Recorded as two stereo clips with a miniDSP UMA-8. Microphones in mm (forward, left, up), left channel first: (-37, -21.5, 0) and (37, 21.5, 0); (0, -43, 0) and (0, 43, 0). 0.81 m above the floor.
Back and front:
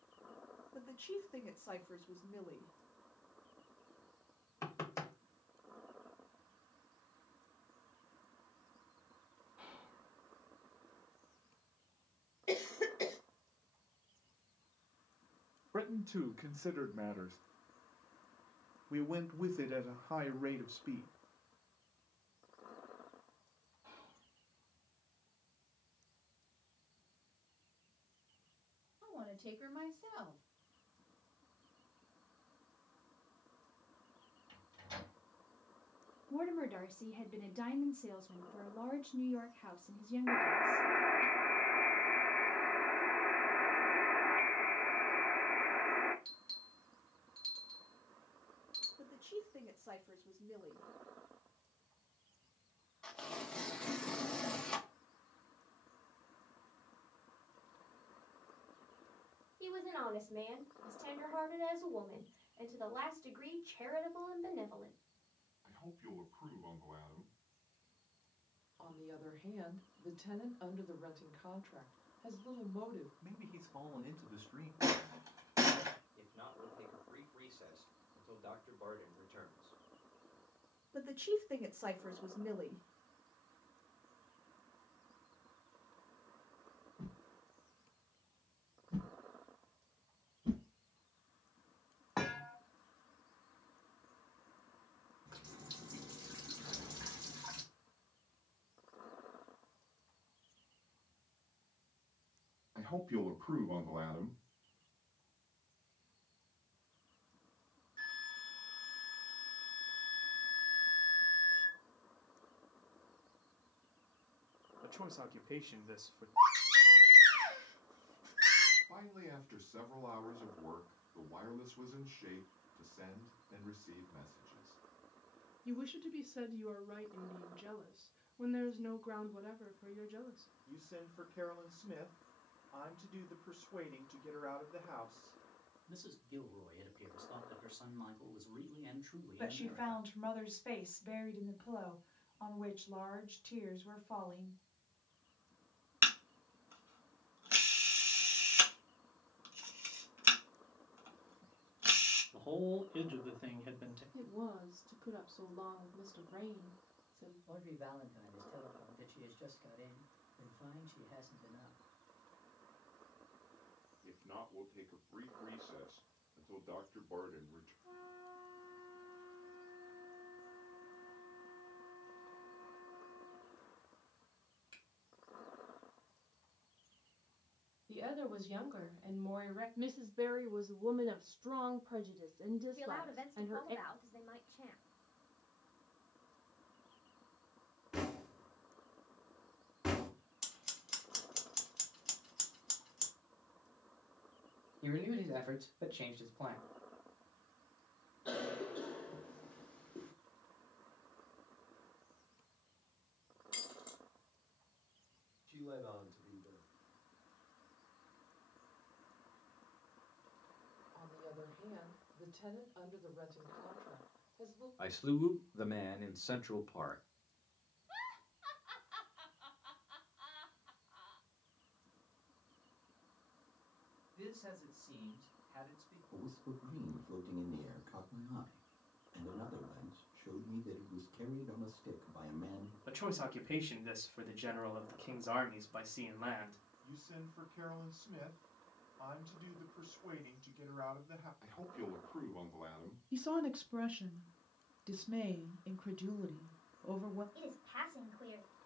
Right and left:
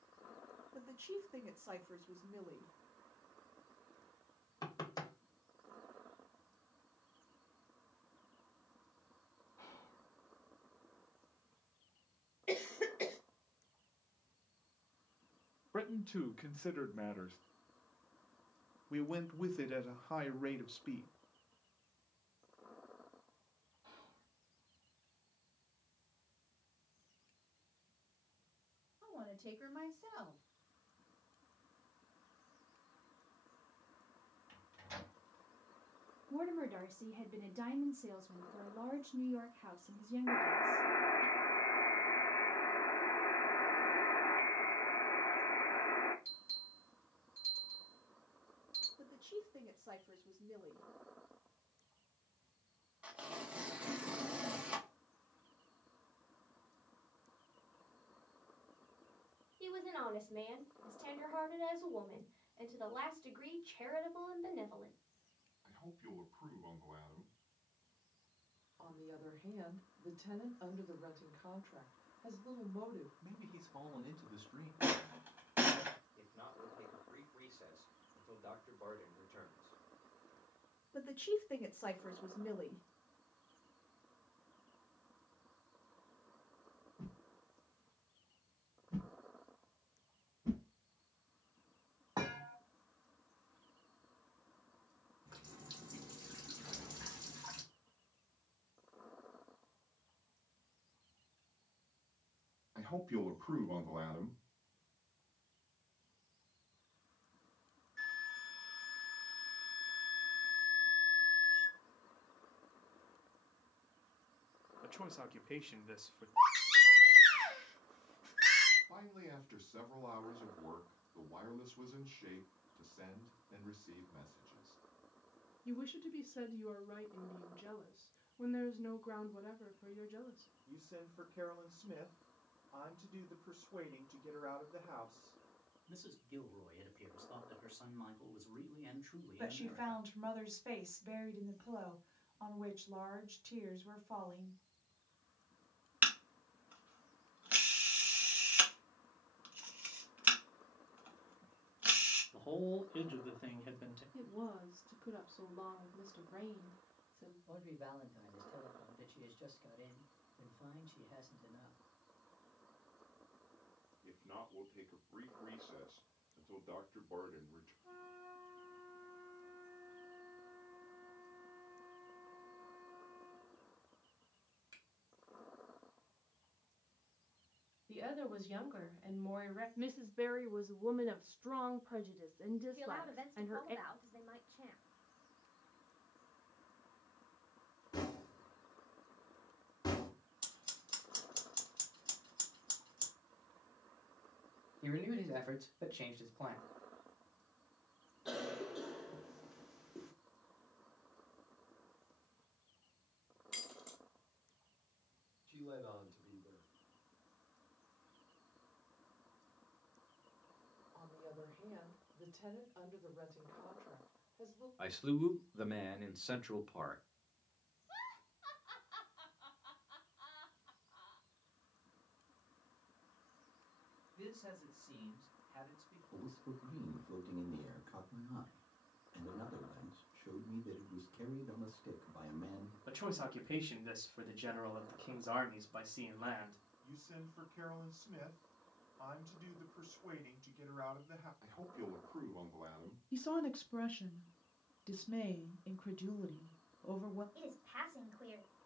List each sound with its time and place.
0.7 s a woman speaking: 150° left, 0.8 m
4.6 s knocking: 105° right, 0.7 m
9.6 s whispering: 40° right, 0.8 m
12.5 s a cough: 150° right, 0.6 m
15.7 s a man speaking: 15° right, 0.7 m
18.9 s a man speaking: 5° right, 0.7 m
23.8 s whispering: 80° left, 1.2 m
29.0 s a woman speaking: 40° left, 1.3 m
34.5 s a microwave: 35° left, 2.0 m
36.3 s a woman speaking: 140° left, 0.6 m
40.3 s a buzzer: 60° right, 0.6 m
46.2 s a bell: 130° left, 1.4 m
49.0 s a woman speaking: 85° left, 1.1 m
53.0 s tearing paper: 140° left, 0.6 m
59.6 s a woman speaking: 80° left, 2 m
65.6 s a man speaking: 75° left, 2 m
68.8 s a woman speaking: 115° left, 1.3 m
73.2 s a man speaking: 90° left, 1.2 m
74.8 s a rattle: 35° left, 0.7 m
76.2 s a man speaking: 35° left, 1.7 m
80.9 s a woman speaking: 25° right, 0.8 m
87.0 s a whoosh: 40° left, 1.4 m
92.2 s a thud: 125° left, 0.8 m
95.2 s a running tap: 60° left, 1.4 m
96.6 s an explosion: 20° left, 1.4 m
102.8 s a man speaking: 50° left, 1.1 m
108.0 s a flute: 175° right, 0.6 m
114.8 s a man speaking: 10° left, 0.6 m
116.4 s a baby crying: straight ahead, 0.7 m
118.9 s a man speaking: 85° left, 2.0 m
125.7 s a woman speaking: 45° right, 0.5 m
130.7 s a man speaking: 110° left, 1.0 m
135.9 s a man speaking: 35° left, 2 m
139.4 s a woman speaking: 140° left, 1.3 m
146.0 s a camera shutter: 45° left, 0.7 m
152.3 s a man speaking: 30° right, 0.8 m
154.1 s a woman speaking: 35° left, 1.0 m
157.5 s a man speaking: 85° left, 1.8 m
164.0 s a man speaking: 70° left, 1.4 m
167.8 s a flute: 30° left, 2.0 m
174.7 s a finger snap: 50° left, 1.4 m
177.9 s a woman speaking: 25° left, 1.6 m
179.8 s a woman speaking: 25° left, 0.6 m
182.8 s a woman speaking: 155° left, 0.8 m
187.9 s knocking: 55° right, 0.6 m
190.4 s scissors: 115° left, 1.2 m
194.8 s a man speaking: 55° left, 1.5 m
198.2 s a cough: 165° left, 0.7 m
203.5 s keys jangling: 175° right, 0.8 m
205.5 s a man speaking: 80° left, 2.0 m
210.9 s a woman speaking: 40° left, 1.9 m
214.8 s a man speaking: 170° left, 0.6 m
217.9 s a giggle: 50° right, 0.8 m
224.2 s a man speaking: 95° left, 1.6 m
226.1 s a man speaking: 55° left, 1.3 m
232.9 s a man speaking: 85° left, 1.3 m
236.8 s a man speaking: 45° left, 1.4 m
241.4 s a man speaking: 135° left, 1.0 m
243.1 s a woman speaking: 30° right, 0.7 m
247.3 s a woman speaking: 30° left, 1.9 m